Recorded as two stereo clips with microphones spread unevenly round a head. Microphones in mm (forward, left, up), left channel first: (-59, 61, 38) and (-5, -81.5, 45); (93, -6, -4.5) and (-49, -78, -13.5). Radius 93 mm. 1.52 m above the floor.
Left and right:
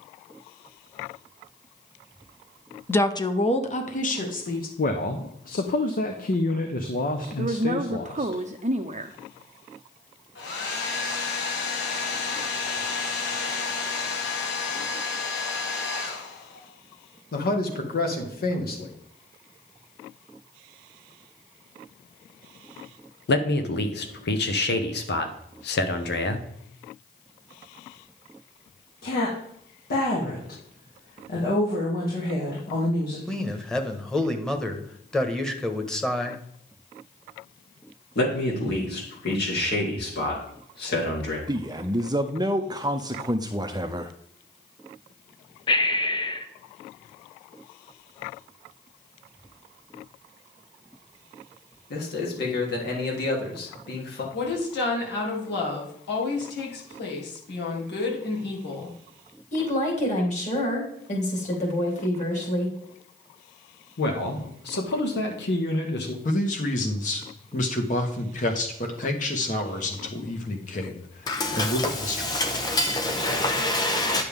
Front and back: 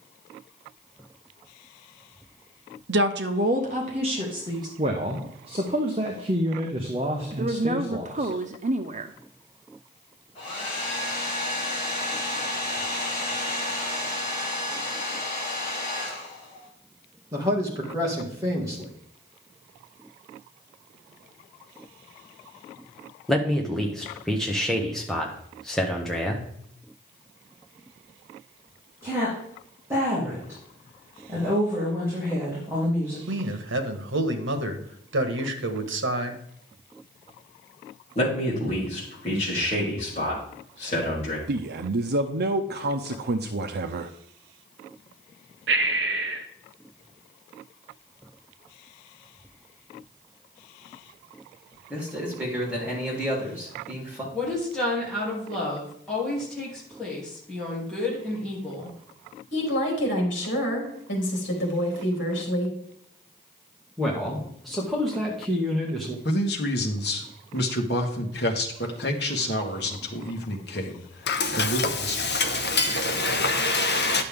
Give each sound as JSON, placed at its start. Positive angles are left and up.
{"t": 2.9, "sound": "a woman speaking", "azimuth_deg": -170, "distance_m": 0.8}
{"t": 4.8, "sound": "a man speaking", "azimuth_deg": 145, "distance_m": 0.8}
{"t": 7.4, "sound": "a woman speaking", "azimuth_deg": -115, "distance_m": 0.6}
{"t": 10.3, "sound": "a hair dryer", "azimuth_deg": 90, "distance_m": 2.5}
{"t": 17.3, "sound": "a man speaking", "azimuth_deg": 130, "distance_m": 1.8}
{"t": 23.3, "sound": "a man speaking", "azimuth_deg": 115, "distance_m": 1.0}
{"t": 29.0, "sound": "a woman speaking", "azimuth_deg": 130, "distance_m": 2.5}
{"t": 33.3, "sound": "a man speaking", "azimuth_deg": -165, "distance_m": 1.3}
{"t": 38.1, "sound": "a man speaking", "azimuth_deg": 85, "distance_m": 3.5}
{"t": 41.5, "sound": "a man speaking", "azimuth_deg": -135, "distance_m": 0.6}
{"t": 45.7, "sound": "breathing", "azimuth_deg": 175, "distance_m": 0.6}
{"t": 51.9, "sound": "a man speaking", "azimuth_deg": 125, "distance_m": 3.0}
{"t": 54.3, "sound": "a woman speaking", "azimuth_deg": 115, "distance_m": 2.5}
{"t": 59.5, "sound": "a woman speaking", "azimuth_deg": 60, "distance_m": 3.0}
{"t": 64.0, "sound": "a man speaking", "azimuth_deg": 115, "distance_m": 1.5}
{"t": 66.2, "sound": "a man speaking", "azimuth_deg": 60, "distance_m": 1.5}
{"t": 71.3, "sound": "frying", "azimuth_deg": 40, "distance_m": 0.6}